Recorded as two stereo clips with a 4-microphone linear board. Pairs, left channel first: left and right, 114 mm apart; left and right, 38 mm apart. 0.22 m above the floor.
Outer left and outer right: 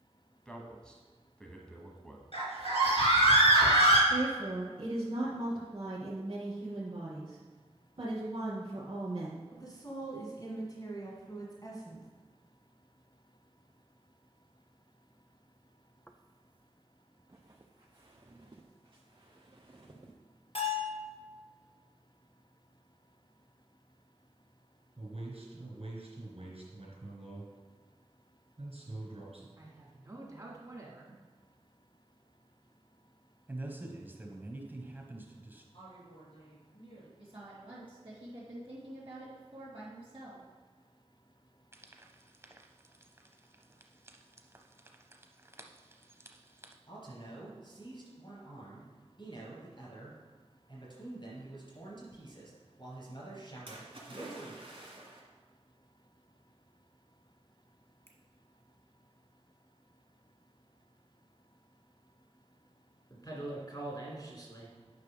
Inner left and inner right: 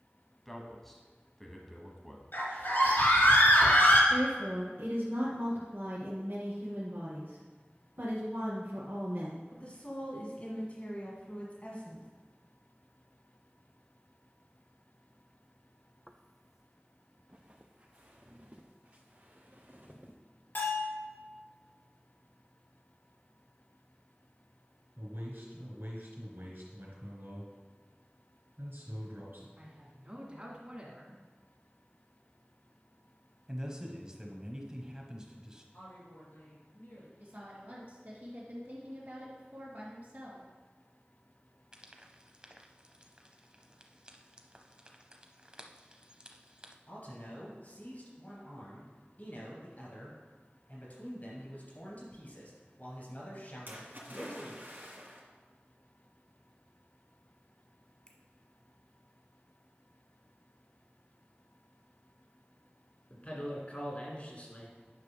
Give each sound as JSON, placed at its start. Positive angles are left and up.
{"t": 0.5, "sound": "a man speaking", "side_deg": 5, "distance_m": 1.3}
{"t": 2.3, "sound": "a scream", "side_deg": 60, "distance_m": 3.5}
{"t": 4.1, "sound": "a woman speaking", "side_deg": -55, "distance_m": 1.8}
{"t": 9.5, "sound": "a woman speaking", "side_deg": 35, "distance_m": 1.5}
{"t": 16.1, "sound": "footsteps", "side_deg": 10, "distance_m": 0.6}
{"t": 20.6, "sound": "a bell", "side_deg": 70, "distance_m": 2.5}
{"t": 25.0, "sound": "a man speaking", "side_deg": -60, "distance_m": 3.5}
{"t": 29.6, "sound": "a man speaking", "side_deg": -30, "distance_m": 1.9}
{"t": 33.5, "sound": "a man speaking", "side_deg": -20, "distance_m": 1.1}
{"t": 35.7, "sound": "a woman speaking", "side_deg": 60, "distance_m": 3.5}
{"t": 37.2, "sound": "a woman speaking", "side_deg": -50, "distance_m": 2.5}
{"t": 41.7, "sound": "frying", "side_deg": -25, "distance_m": 0.6}
{"t": 46.9, "sound": "a man speaking", "side_deg": 45, "distance_m": 3.5}
{"t": 53.7, "sound": "a splash", "side_deg": -55, "distance_m": 2.0}
{"t": 58.1, "sound": "a finger snap", "side_deg": 20, "distance_m": 1.2}
{"t": 63.1, "sound": "a man speaking", "side_deg": 35, "distance_m": 2.5}